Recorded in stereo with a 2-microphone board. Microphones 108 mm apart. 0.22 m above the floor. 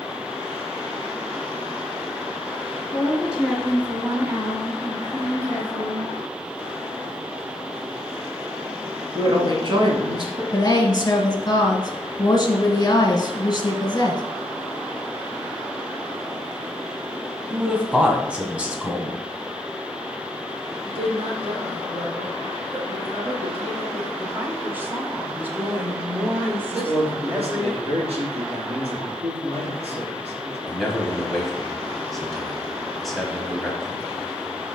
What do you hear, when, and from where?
2.9 s a woman speaking: 5° right (ahead or behind), 2.5 m; by 6.1 s 25° right (ahead or behind), 2 m
9.2 s a woman speaking: 50° right (ahead or behind), 1.5 m
10.5 s a woman speaking: 30° left (ahead or behind), 1.2 m
17.5 s a man speaking: 10° right (ahead or behind), 1.8 m
20.9 s a woman speaking: 65° right (ahead or behind), 2.5 m
24.2 s a woman speaking: 20° right (ahead or behind), 1.5 m
26.7 s a man speaking: 70° right (ahead or behind), 3 m
30.7 s a man speaking: centre (ahead or behind), 1.2 m